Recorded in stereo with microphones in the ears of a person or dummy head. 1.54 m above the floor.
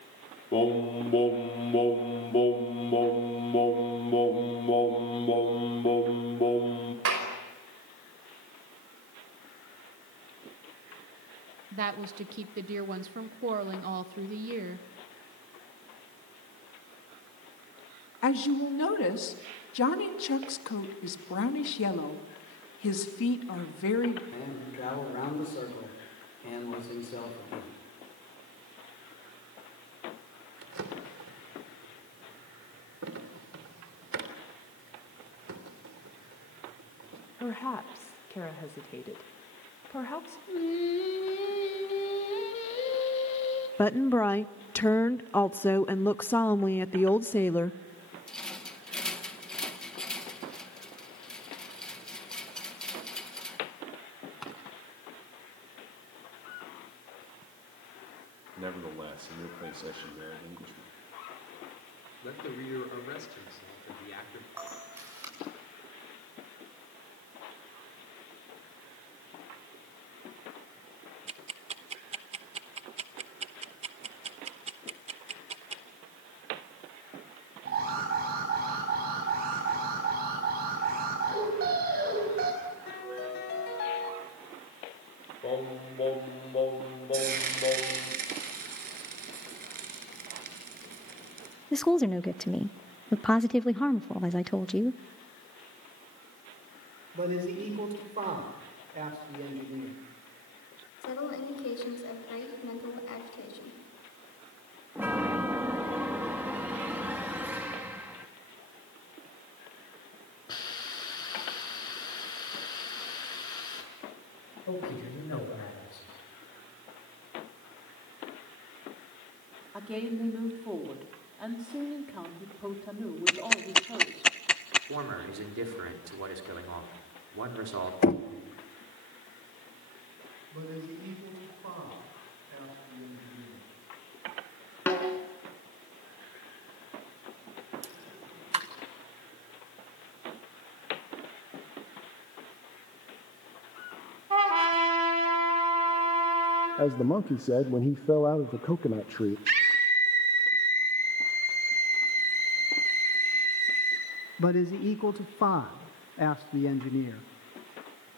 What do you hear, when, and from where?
0.5 s singing: 30° left (ahead or behind), 3.5 m
7.0 s a clap: 85° right, 5 m
11.7 s a woman speaking: 45° right (ahead or behind), 1.3 m
18.2 s a woman speaking: 65° left (ahead or behind), 2.5 m
24.3 s a man speaking: 35° left (ahead or behind), 6.5 m
30.6 s a drawer: 75° right (ahead or behind), 3 m
37.4 s a woman speaking: 10° left (ahead or behind), 1.6 m
40.5 s singing: 35° left (ahead or behind), 3 m
43.8 s a woman speaking: 10° left (ahead or behind), 0.6 m
48.3 s a rattle: 5° left (ahead or behind), 2 m
54.4 s tapping: 5° left (ahead or behind), 4.5 m
58.6 s a man speaking: 20° right (ahead or behind), 2.5 m
62.2 s a man speaking: 50° left (ahead or behind), 5 m
64.6 s a camera shutter: 10° right (ahead or behind), 8.5 m
71.3 s ticking: 30° right (ahead or behind), 0.9 m
77.7 s an alarm: 50° right (ahead or behind), 6.5 m
82.9 s a piano: 55° left (ahead or behind), 6 m
85.4 s singing: 30° left (ahead or behind), 4.5 m
87.1 s frying: 50° right (ahead or behind), 5.5 m
91.7 s a woman speaking: 5° left (ahead or behind), 0.6 m
97.1 s a man speaking: 35° right (ahead or behind), 7 m
101.0 s a woman speaking: 70° left (ahead or behind), 7.5 m
105.0 s a chime: 10° right (ahead or behind), 2.5 m
110.5 s a hiss: 20° left (ahead or behind), 6.5 m
114.7 s a man speaking: 85° left, 9 m
119.7 s a woman speaking: 5° right (ahead or behind), 4 m
123.3 s ticking: 5° left (ahead or behind), 0.6 m
124.9 s a man speaking: 85° right, 5 m
128.0 s knocking: 45° left (ahead or behind), 1.1 m
130.5 s a man speaking: 65° right (ahead or behind), 8 m
134.9 s a snare drum: 10° left (ahead or behind), 4.5 m
137.8 s a pop: 30° right (ahead or behind), 1.5 m
144.3 s a trumpet: 30° right (ahead or behind), 4 m
146.8 s a man speaking: 15° left (ahead or behind), 0.6 m
149.5 s a scream: 45° right (ahead or behind), 3.5 m
154.4 s a man speaking: 65° left (ahead or behind), 0.7 m